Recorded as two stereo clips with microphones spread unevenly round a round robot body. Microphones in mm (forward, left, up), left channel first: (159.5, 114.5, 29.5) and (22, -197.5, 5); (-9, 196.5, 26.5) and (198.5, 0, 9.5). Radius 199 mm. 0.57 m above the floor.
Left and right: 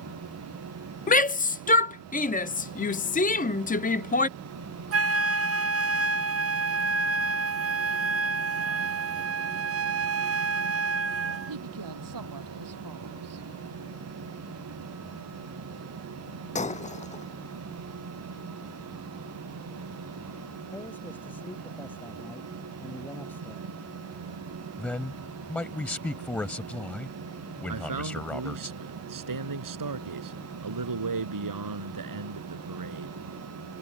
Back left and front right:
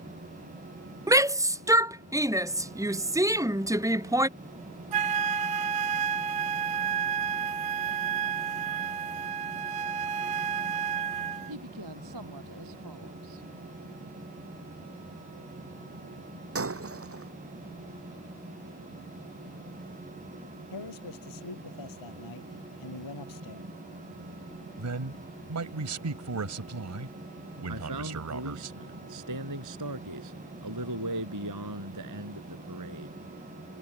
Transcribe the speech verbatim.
Mister Penis, you seem to be point- Then, might we speak for a supply? Went on Mister Roberts. Standing stargazer, a little way beyond the end of the parade.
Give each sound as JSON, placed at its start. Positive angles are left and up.
{"t": 1.1, "sound": "a shout", "azimuth_deg": 15}
{"t": 4.9, "sound": "a flute", "azimuth_deg": -65}
{"t": 11.5, "sound": "a woman speaking", "azimuth_deg": -90}
{"t": 16.6, "sound": "breaking glass", "azimuth_deg": -5}
{"t": 20.7, "sound": "a man speaking", "azimuth_deg": 150}
{"t": 24.8, "sound": "a man speaking", "azimuth_deg": -20}
{"t": 27.7, "sound": "a man speaking", "azimuth_deg": -90}